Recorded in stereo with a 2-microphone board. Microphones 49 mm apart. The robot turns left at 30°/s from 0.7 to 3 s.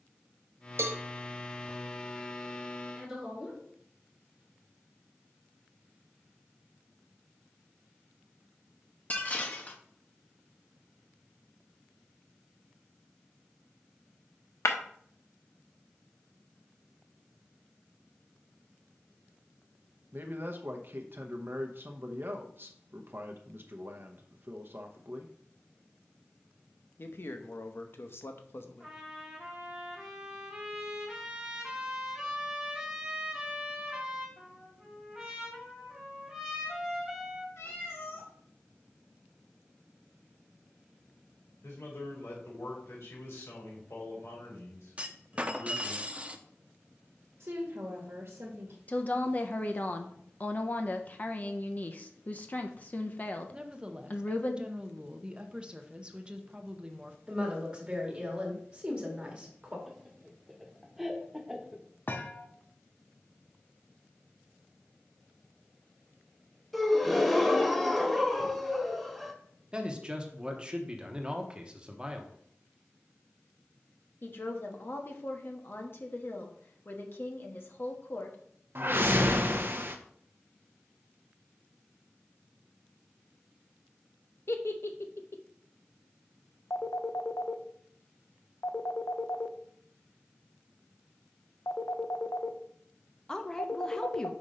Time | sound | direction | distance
0.8 | a cowbell | 65° right (ahead or behind) | 0.6 m
3.0 | a woman speaking | 15° right (ahead or behind) | 2.5 m
9.1 | dishes clattering | 30° left (ahead or behind) | 0.9 m
14.7 | breaking glass | 80° left | 0.9 m
20.1 | a man speaking | 55° right (ahead or behind) | 0.8 m
27.0 | a man speaking | 55° left (ahead or behind) | 0.8 m
28.8 | a trumpet | 15° right (ahead or behind) | 2 m
34.4 | a trumpet | 5° right (ahead or behind) | 2.5 m
37.6 | a cat meowing | 65° left (ahead or behind) | 2 m
41.6 | a man speaking | 85° left | 3.5 m
45.0 | a clunk | 25° right (ahead or behind) | 0.5 m
47.4 | a woman speaking | 65° right (ahead or behind) | 1.2 m
48.9 | a woman speaking | 35° left (ahead or behind) | 0.7 m
53.5 | a woman speaking | 20° right (ahead or behind) | 0.8 m
57.3 | a woman speaking | 20° right (ahead or behind) | 2.0 m
59.9 | laughter | 5° right (ahead or behind) | 0.8 m
62.1 | a thud | 45° left (ahead or behind) | 0.6 m
66.7 | a gasp | 5° left (ahead or behind) | 0.9 m
69.7 | a man speaking | 20° right (ahead or behind) | 0.9 m
74.2 | a woman speaking | 50° left (ahead or behind) | 1.2 m
78.8 | a whoosh | 50° right (ahead or behind) | 0.6 m
84.5 | a giggle | 70° left (ahead or behind) | 0.6 m
86.7 | a phone ringing | 85° left | 0.6 m
93.3 | a woman speaking | 15° left (ahead or behind) | 0.7 m